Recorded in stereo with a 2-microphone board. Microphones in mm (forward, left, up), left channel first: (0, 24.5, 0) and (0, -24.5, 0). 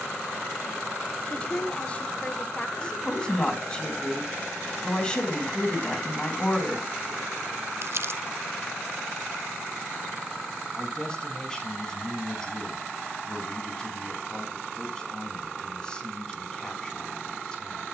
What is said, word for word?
Of course not, she agreed. Oh, I should have included that in my order. Our destination was Nunez Ridge, where we were to be a part of Pope's army in the siege and capture of that town.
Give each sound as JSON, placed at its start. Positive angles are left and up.
{"t": 1.2, "sound": "a woman speaking", "side_deg": 25, "distance_m": 1.1}
{"t": 2.8, "sound": "a woman speaking", "side_deg": 20, "distance_m": 4.0}
{"t": 7.8, "sound": "crumpling", "side_deg": -55, "distance_m": 1.0}
{"t": 10.8, "sound": "a man speaking", "side_deg": 15, "distance_m": 4.5}